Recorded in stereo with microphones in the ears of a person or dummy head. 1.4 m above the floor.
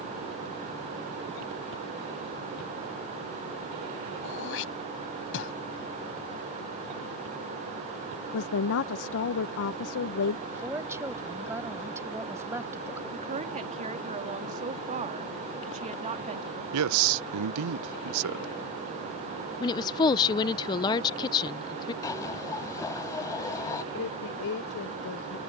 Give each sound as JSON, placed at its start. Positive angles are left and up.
{"t": 4.2, "sound": "throat clearing", "side_deg": 65}
{"t": 8.3, "sound": "a woman speaking", "side_deg": 65}
{"t": 10.4, "sound": "a woman speaking", "side_deg": -15}
{"t": 13.1, "sound": "a woman speaking", "side_deg": -25}
{"t": 16.7, "sound": "a man speaking", "side_deg": -70}
{"t": 19.6, "sound": "a woman speaking", "side_deg": 20}
{"t": 22.0, "sound": "a zipper", "side_deg": 15}
{"t": 23.9, "sound": "a woman speaking", "side_deg": 75}